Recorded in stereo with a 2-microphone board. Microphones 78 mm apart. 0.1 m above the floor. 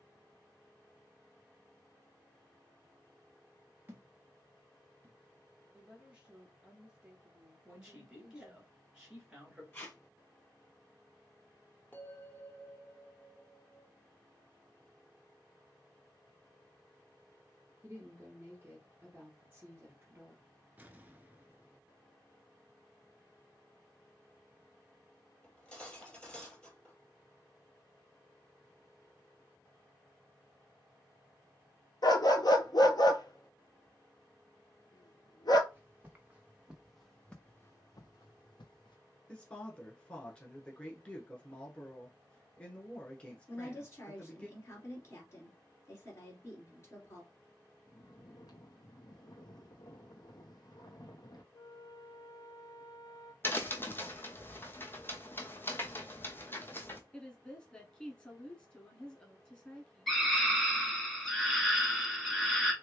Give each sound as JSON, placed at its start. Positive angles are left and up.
{"t": 3.9, "sound": "a thud", "side_deg": -25, "distance_m": 0.8}
{"t": 5.7, "sound": "a woman speaking", "side_deg": -15, "distance_m": 1.3}
{"t": 7.7, "sound": "a man speaking", "side_deg": -10, "distance_m": 1.6}
{"t": 9.7, "sound": "tape being pulled", "side_deg": 25, "distance_m": 1.7}
{"t": 11.9, "sound": "a bell", "side_deg": 25, "distance_m": 1.1}
{"t": 17.8, "sound": "a woman speaking", "side_deg": -25, "distance_m": 1.3}
{"t": 20.8, "sound": "an explosion", "side_deg": -20, "distance_m": 0.5}
{"t": 25.4, "sound": "cutlery clinking", "side_deg": 15, "distance_m": 1.5}
{"t": 32.0, "sound": "a dog barking", "side_deg": 60, "distance_m": 0.6}
{"t": 35.7, "sound": "footsteps", "side_deg": -25, "distance_m": 1.3}
{"t": 39.3, "sound": "a woman speaking", "side_deg": 15, "distance_m": 1.1}
{"t": 43.5, "sound": "a woman speaking", "side_deg": 35, "distance_m": 1.8}
{"t": 47.9, "sound": "snoring", "side_deg": 65, "distance_m": 0.8}
{"t": 51.5, "sound": "a flute", "side_deg": 60, "distance_m": 0.6}
{"t": 53.4, "sound": "a crack", "side_deg": 30, "distance_m": 0.6}
{"t": 57.1, "sound": "a woman speaking", "side_deg": 15, "distance_m": 1.5}
{"t": 60.1, "sound": "a scream", "side_deg": 0, "distance_m": 1.4}